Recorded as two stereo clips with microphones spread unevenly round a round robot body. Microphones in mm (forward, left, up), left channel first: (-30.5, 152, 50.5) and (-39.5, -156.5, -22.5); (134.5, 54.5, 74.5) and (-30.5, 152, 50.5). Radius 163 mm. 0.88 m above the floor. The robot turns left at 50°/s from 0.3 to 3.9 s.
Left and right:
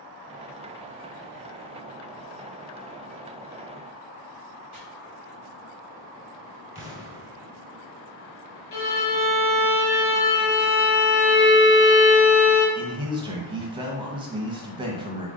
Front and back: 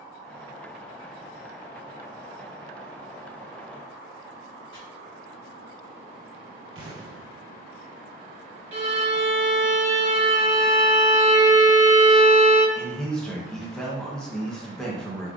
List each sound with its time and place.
4.7 s chopping: 25° right, 1.8 m
6.8 s an explosion: 175° right, 1.1 m
8.7 s a violin: 100° left, 1.7 m
12.8 s a man speaking: 125° right, 0.8 m